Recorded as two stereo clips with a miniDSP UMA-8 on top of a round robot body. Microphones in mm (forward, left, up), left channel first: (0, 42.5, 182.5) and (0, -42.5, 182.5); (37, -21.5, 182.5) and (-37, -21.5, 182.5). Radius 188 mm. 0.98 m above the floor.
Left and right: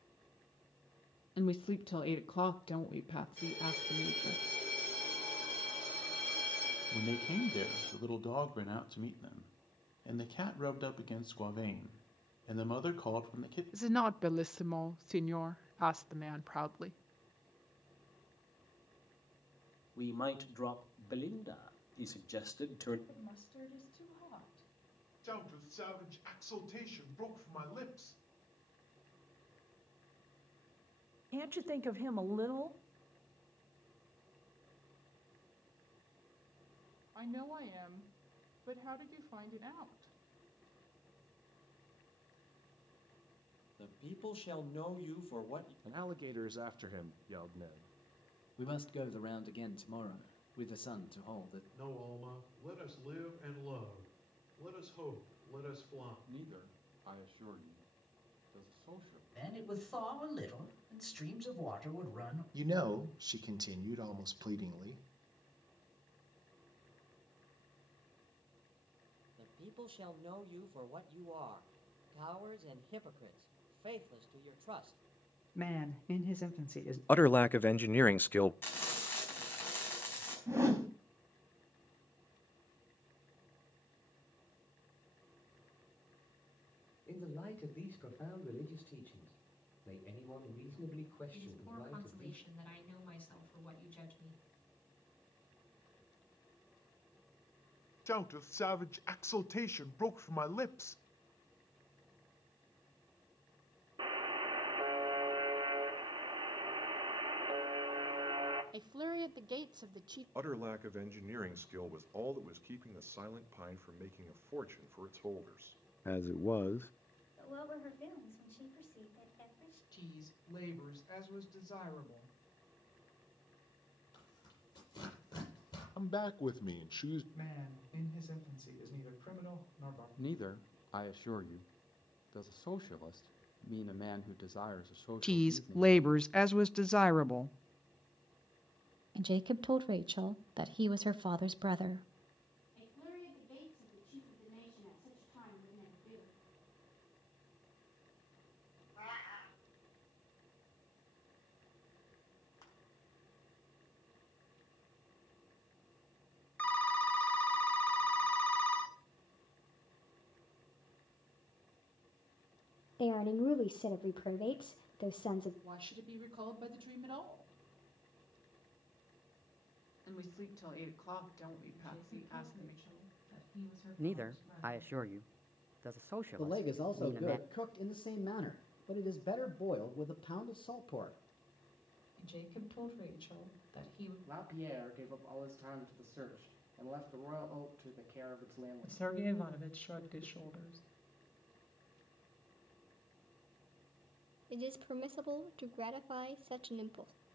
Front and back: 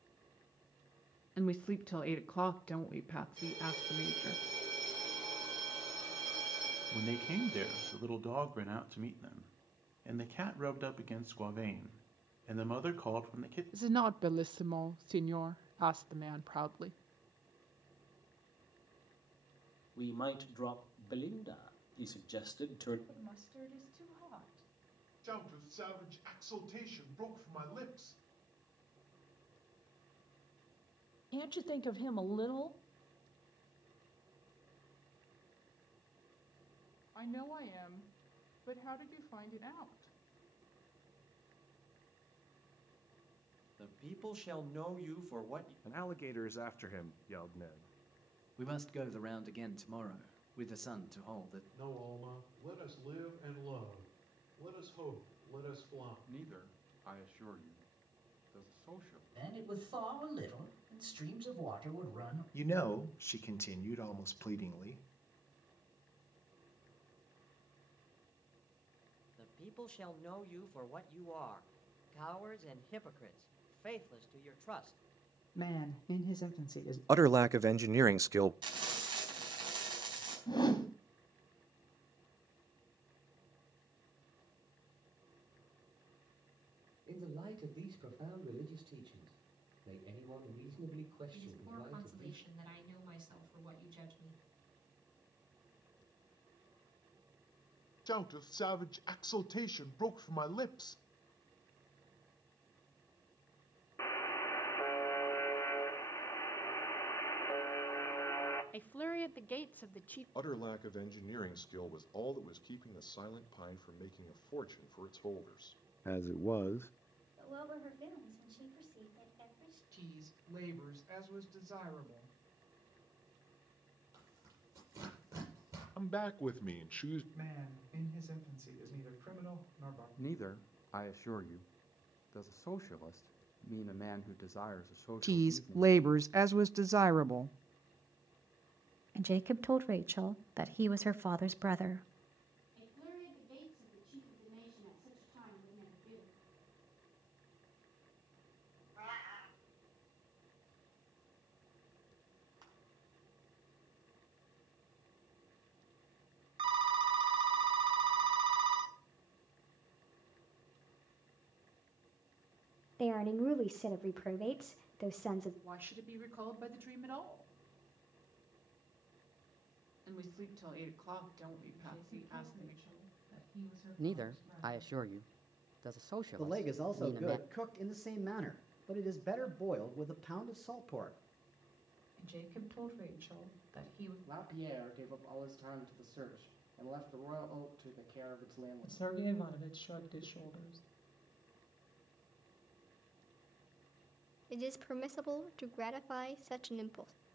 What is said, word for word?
And we sleep till eight o'clock, don't we, Patsy? Asked the Major. When they came there, the little dog ran out to meet them, and the cat rubbed up against Gauvain, and the mother called from the kitchen. Is it not bellissimo, signor? Asked the man proudly. We might drop Belinda, he suggested, turning. The mustard is too hot. A shout of savage exultation broke from my lips. Can't you think of him a little? I know I am, but how did you find it out? The people shall know you for what... An alligator is after him, yelled Ned. We must go the round again tomorrow, with the sun to hold it. No, Alma. Let us live and love. Let us hope. Let us fly. Neither, I assure you, does a social. And it would thaw a little, and streams of water would run. You know, she continued almost pleadingly, the people shall know you for what you are, cowards and hypocrites, faithless to your trust. Man, in his infancy, is utter lack of engineering skill. In the light of these profound religious teachings, may anyone reasonably question the right of... It is poor consolation that I know myself for what you judge me. A shout of savage exultation broke from my lips. A flurry at the gates of the chief... Utter lack of engineering skill was all that was keeping the Silent Pine from making a fortune for its holders. As it was... But what were her feelings when she perceived that every... Tease labors as was desirable. Come back with me and choose... Man, in his infancy, is neither criminal nor barbarian. Neither, I assure you, does a socialist mean a man who desires a social... Tease labors as was desirable. And Jacob told Rachel that he was her father's brother. A flurry at the gates of the chief of the nation at such a time would never do. They are an unruly set of reprobates, those sons of... Why should it be recalled by the dream at all? And we sleep till eight o'clock, don't we, Patsy? Asked the Major. Neither, I assure you, does a socialist... The leg is also good, cooked in the same manner, but it is better boiled with a pound of salt pork. And Jacob told Rachel that he would... Lapierre gave up all his time to the search and left the royal oak to the care of its landlord. Sergei Ivanovich shrugged his shoulders. It is permissible to gratify such an impulse.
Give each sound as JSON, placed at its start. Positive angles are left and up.
{"t": 1.4, "sound": "a woman speaking", "azimuth_deg": 75, "distance_m": 0.8}
{"t": 3.4, "sound": "a bell", "azimuth_deg": 155, "distance_m": 8.0}
{"t": 6.9, "sound": "a man speaking", "azimuth_deg": 120, "distance_m": 1.4}
{"t": 13.7, "sound": "a woman speaking", "azimuth_deg": -175, "distance_m": 0.5}
{"t": 20.0, "sound": "a man speaking", "azimuth_deg": 35, "distance_m": 1.7}
{"t": 23.1, "sound": "a woman speaking", "azimuth_deg": 105, "distance_m": 3.5}
{"t": 25.2, "sound": "a man speaking", "azimuth_deg": 145, "distance_m": 7.5}
{"t": 31.3, "sound": "a woman speaking", "azimuth_deg": -25, "distance_m": 1.0}
{"t": 37.1, "sound": "a woman speaking", "azimuth_deg": -45, "distance_m": 1.6}
{"t": 43.8, "sound": "a man speaking", "azimuth_deg": 95, "distance_m": 1.9}
{"t": 45.8, "sound": "a man speaking", "azimuth_deg": -60, "distance_m": 1.0}
{"t": 48.6, "sound": "a man speaking", "azimuth_deg": 85, "distance_m": 1.6}
{"t": 51.7, "sound": "a man speaking", "azimuth_deg": -170, "distance_m": 4.0}
{"t": 56.3, "sound": "a man speaking", "azimuth_deg": -105, "distance_m": 3.0}
{"t": 59.4, "sound": "a man speaking", "azimuth_deg": 175, "distance_m": 5.5}
{"t": 62.5, "sound": "a man speaking", "azimuth_deg": -55, "distance_m": 1.7}
{"t": 69.4, "sound": "a man speaking", "azimuth_deg": -75, "distance_m": 1.7}
{"t": 75.5, "sound": "a man speaking", "azimuth_deg": 15, "distance_m": 1.2}
{"t": 77.1, "sound": "a man speaking", "azimuth_deg": 155, "distance_m": 0.5}
{"t": 78.6, "sound": "frying", "azimuth_deg": 155, "distance_m": 5.0}
{"t": 80.5, "sound": "a whoosh", "azimuth_deg": -30, "distance_m": 2.5}
{"t": 87.1, "sound": "a man speaking", "azimuth_deg": 160, "distance_m": 3.5}
{"t": 91.3, "sound": "a woman speaking", "azimuth_deg": 165, "distance_m": 8.5}
{"t": 98.1, "sound": "a man speaking", "azimuth_deg": 30, "distance_m": 0.8}
{"t": 104.0, "sound": "a buzzer", "azimuth_deg": -55, "distance_m": 1.9}
{"t": 108.7, "sound": "a woman speaking", "azimuth_deg": -65, "distance_m": 1.0}
{"t": 110.3, "sound": "a man speaking", "azimuth_deg": -25, "distance_m": 1.3}
{"t": 116.0, "sound": "a man speaking", "azimuth_deg": 40, "distance_m": 0.5}
{"t": 117.4, "sound": "a woman speaking", "azimuth_deg": 155, "distance_m": 6.5}
{"t": 119.9, "sound": "a woman speaking", "azimuth_deg": 135, "distance_m": 4.5}
{"t": 124.1, "sound": "tearing paper", "azimuth_deg": 135, "distance_m": 8.5}
{"t": 126.0, "sound": "a man speaking", "azimuth_deg": 70, "distance_m": 1.1}
{"t": 127.3, "sound": "a man speaking", "azimuth_deg": 125, "distance_m": 5.5}
{"t": 130.2, "sound": "a man speaking", "azimuth_deg": 50, "distance_m": 0.8}
{"t": 135.2, "sound": "a woman speaking", "azimuth_deg": 165, "distance_m": 0.6}
{"t": 139.2, "sound": "a woman speaking", "azimuth_deg": -120, "distance_m": 0.8}
{"t": 142.8, "sound": "a woman speaking", "azimuth_deg": 160, "distance_m": 7.5}
{"t": 149.0, "sound": "a cat meowing", "azimuth_deg": 130, "distance_m": 7.5}
{"t": 152.6, "sound": "crushing", "azimuth_deg": 145, "distance_m": 4.5}
{"t": 156.6, "sound": "a phone ringing", "azimuth_deg": 165, "distance_m": 0.8}
{"t": 163.0, "sound": "a woman speaking", "azimuth_deg": 85, "distance_m": 1.1}
{"t": 165.6, "sound": "a woman speaking", "azimuth_deg": -115, "distance_m": 3.0}
{"t": 170.1, "sound": "a woman speaking", "azimuth_deg": 140, "distance_m": 3.0}
{"t": 171.7, "sound": "a woman speaking", "azimuth_deg": 145, "distance_m": 9.0}
{"t": 174.0, "sound": "a man speaking", "azimuth_deg": -155, "distance_m": 0.7}
{"t": 176.4, "sound": "a man speaking", "azimuth_deg": 90, "distance_m": 1.5}
{"t": 182.2, "sound": "a woman speaking", "azimuth_deg": 115, "distance_m": 4.5}
{"t": 184.2, "sound": "a man speaking", "azimuth_deg": -155, "distance_m": 3.0}
{"t": 188.8, "sound": "a woman speaking", "azimuth_deg": 15, "distance_m": 2.5}
{"t": 194.5, "sound": "a woman speaking", "azimuth_deg": -90, "distance_m": 1.0}